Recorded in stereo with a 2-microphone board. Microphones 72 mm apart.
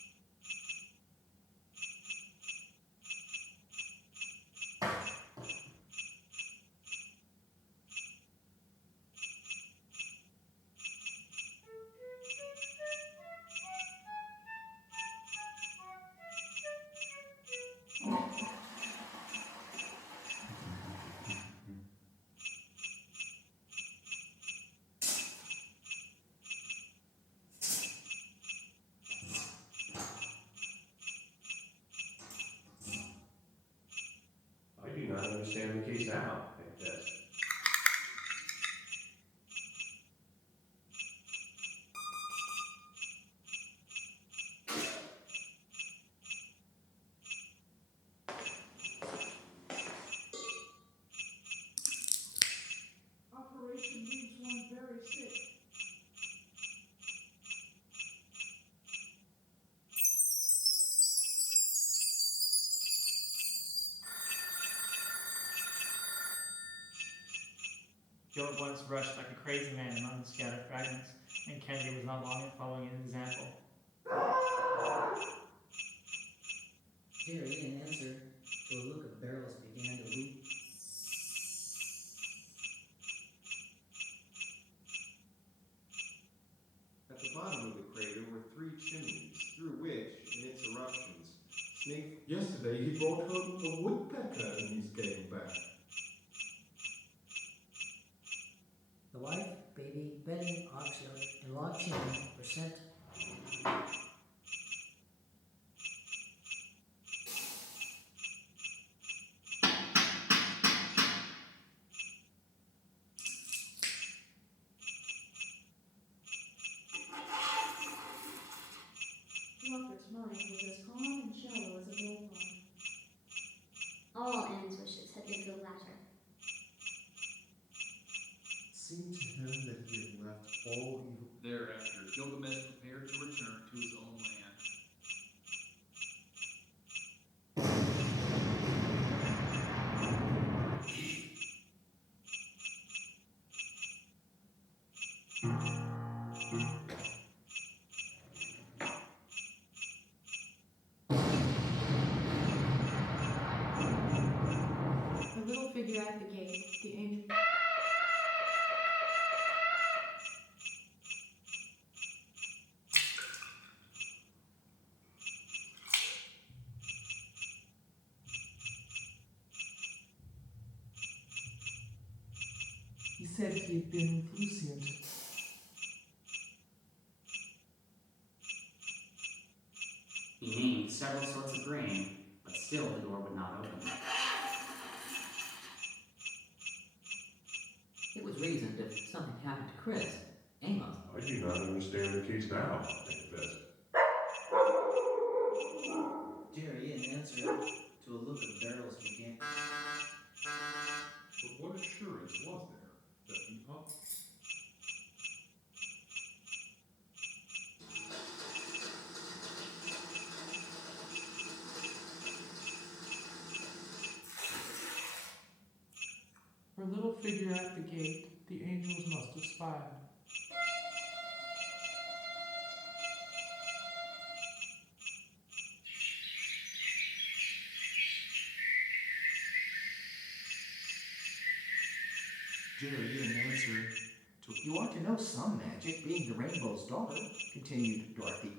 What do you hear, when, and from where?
4.8 s a door slam: 60° right (ahead or behind), 3 m
11.6 s a flute: 15° left (ahead or behind), 1.3 m
18.0 s a toilet flushing: 50° right (ahead or behind), 2 m
20.4 s laughter: 5° right (ahead or behind), 2 m
25.0 s crumpling: 35° right (ahead or behind), 4 m
29.1 s a cupboard door: 35° right (ahead or behind), 1.8 m
34.8 s a man speaking: 30° right (ahead or behind), 3 m
37.4 s a rattle: 20° left (ahead or behind), 0.6 m
41.9 s an alarm clock: 5° left (ahead or behind), 1.7 m
44.7 s a gunshot: 15° left (ahead or behind), 4 m
48.3 s footsteps: 10° right (ahead or behind), 2 m; by 50.1 s 15° left (ahead or behind), 2.5 m
50.3 s a cowbell: 10° left (ahead or behind), 2 m
51.8 s scissors: 70° left (ahead or behind), 0.6 m
53.3 s a woman speaking: 30° right (ahead or behind), 3.5 m
60.0 s a chime: 75° right (ahead or behind), 1.3 m
64.0 s a phone ringing: 35° left (ahead or behind), 0.8 m
68.3 s a man speaking: 15° right (ahead or behind), 1.3 m
74.0 s a scream: 60° right (ahead or behind), 3 m
77.2 s a man speaking: 60° right (ahead or behind), 2.5 m
80.6 s a chime: 35° left (ahead or behind), 0.9 m
87.1 s a man speaking: 55° left (ahead or behind), 1.8 m
92.3 s a man speaking: 30° left (ahead or behind), 2 m
99.1 s a man speaking: 35° right (ahead or behind), 1.4 m
101.9 s a drawer: 45° left (ahead or behind), 2.5 m
107.3 s frying: 10° left (ahead or behind), 3.5 m
109.6 s hammering: 40° right (ahead or behind), 1.5 m
113.2 s scissors: 85° right, 1.9 m
116.9 s a bird: 50° right (ahead or behind), 0.8 m
119.6 s a woman speaking: 40° right (ahead or behind), 3 m
124.1 s a woman speaking: 15° left (ahead or behind), 2.5 m
128.7 s a man speaking: 40° left (ahead or behind), 2 m
131.3 s a man speaking: 10° right (ahead or behind), 1.6 m
137.6 s an explosion: 60° right (ahead or behind), 0.8 m
140.9 s whispering: 5° right (ahead or behind), 1.0 m
145.4 s a piano: 25° right (ahead or behind), 1.1 m
146.9 s a drawer: 5° left (ahead or behind), 0.8 m
151.1 s an explosion: 65° right (ahead or behind), 1.0 m
155.3 s a woman speaking: 20° right (ahead or behind), 1.6 m
157.3 s a scream: 10° right (ahead or behind), 3.5 m
162.9 s a splash: 40° right (ahead or behind), 0.8 m
166.5 s an explosion: 35° left (ahead or behind), 1.0 m
173.2 s a woman speaking: 20° right (ahead or behind), 1.3 m
175.0 s frying: 55° left (ahead or behind), 4 m
180.4 s a man speaking: 40° right (ahead or behind), 2.5 m
183.6 s a bird: 5° left (ahead or behind), 1.0 m
188.2 s a man speaking: 65° left (ahead or behind), 2.5 m
191.1 s a man speaking: 55° left (ahead or behind), 3 m
193.9 s a dog barking: 40° right (ahead or behind), 1.0 m
196.5 s a man speaking: 20° right (ahead or behind), 4 m
199.4 s an alarm clock: 30° left (ahead or behind), 3.5 m
201.4 s a man speaking: 30° right (ahead or behind), 2.5 m
203.9 s keys jangling: 40° right (ahead or behind), 3 m
207.8 s a blender: 55° left (ahead or behind), 4 m
214.2 s tearing paper: 45° left (ahead or behind), 1.1 m
216.8 s a woman speaking: 5° right (ahead or behind), 1.1 m
220.5 s a violin: 35° right (ahead or behind), 1.7 m
225.8 s a bird: 75° right (ahead or behind), 2.5 m
232.8 s a man speaking: 5° right (ahead or behind), 1.2 m
234.6 s a man speaking: 15° right (ahead or behind), 1.3 m